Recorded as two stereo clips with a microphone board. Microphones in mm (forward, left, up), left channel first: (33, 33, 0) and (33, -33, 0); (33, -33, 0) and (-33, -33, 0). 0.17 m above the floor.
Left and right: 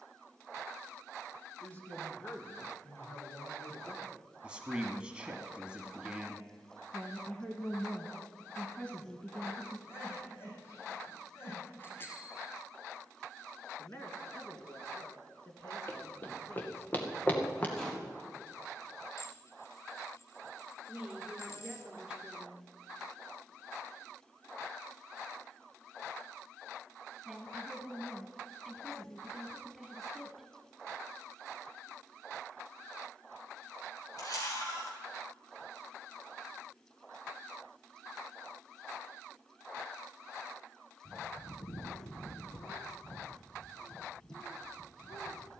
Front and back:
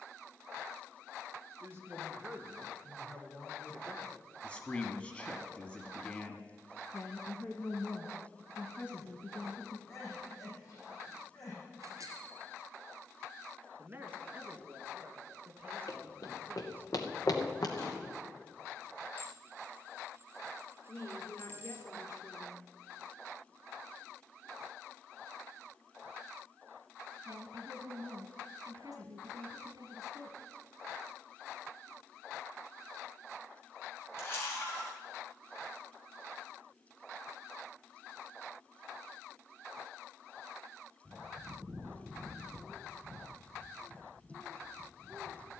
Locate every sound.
1.6 s a man speaking: 150° left, 1.9 m; by 4.2 s 50° left, 2.5 m
4.4 s a man speaking: 40° right, 1.3 m
6.9 s a woman speaking: 30° left, 1.7 m
9.9 s crying: 40° left, 7.5 m
11.8 s a bicycle bell: 145° left, 3 m
13.8 s a man speaking: 125° left, 2 m
15.9 s running footsteps: 30° left, 2 m; by 17.7 s 25° left, 3 m
17.8 s a gunshot: 10° left, 5 m
19.2 s dishes clattering: 125° left, 2.5 m
20.9 s a woman speaking: 15° right, 2.5 m
27.2 s a woman speaking: 175° left, 3 m
34.2 s a camera shutter: 55° left, 4.5 m
41.0 s a bird: 95° left, 2.5 m